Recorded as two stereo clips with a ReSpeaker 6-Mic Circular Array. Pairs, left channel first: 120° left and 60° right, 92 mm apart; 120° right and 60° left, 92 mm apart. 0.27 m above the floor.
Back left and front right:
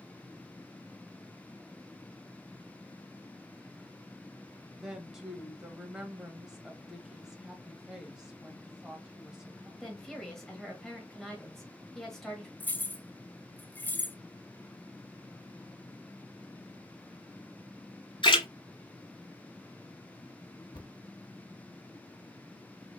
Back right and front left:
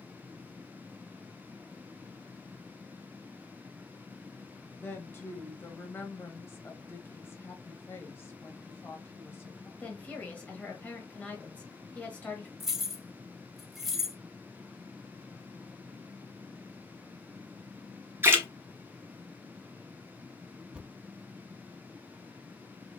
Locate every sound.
4.8 s a woman speaking: 135° right, 1.0 m
9.8 s a woman speaking: 165° right, 1.2 m
12.6 s keys jangling: 140° left, 0.6 m
18.2 s a splash: 125° left, 1.1 m
20.7 s a thud: 140° left, 0.9 m